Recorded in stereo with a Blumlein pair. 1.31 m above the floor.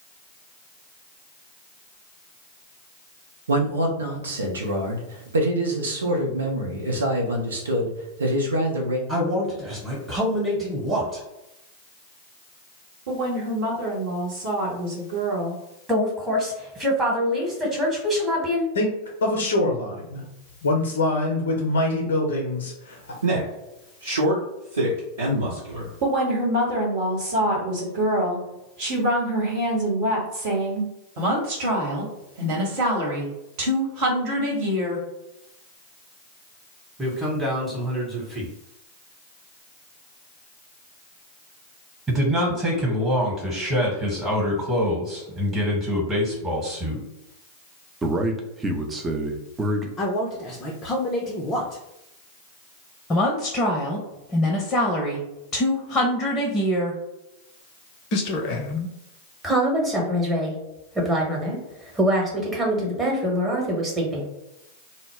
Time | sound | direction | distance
3.5 | a man speaking | 70° right | 0.7 m
9.1 | a man speaking | 25° right | 1.2 m
13.1 | a woman speaking | 55° right | 0.9 m
15.9 | a woman speaking | 15° right | 1.3 m
18.8 | a man speaking | 70° left | 0.6 m
23.2 | a man speaking | 70° right | 0.9 m
26.0 | a woman speaking | 50° right | 0.9 m
31.2 | a woman speaking | 45° right | 1.1 m
37.0 | a man speaking | 5° right | 1.1 m
42.1 | a man speaking | 15° right | 1.3 m
48.0 | a man speaking | 15° right | 0.5 m
50.0 | a man speaking | 20° left | 0.5 m
53.1 | a woman speaking | 25° left | 0.7 m
58.1 | a man speaking | 40° left | 0.6 m
59.4 | a woman speaking | 15° right | 1.0 m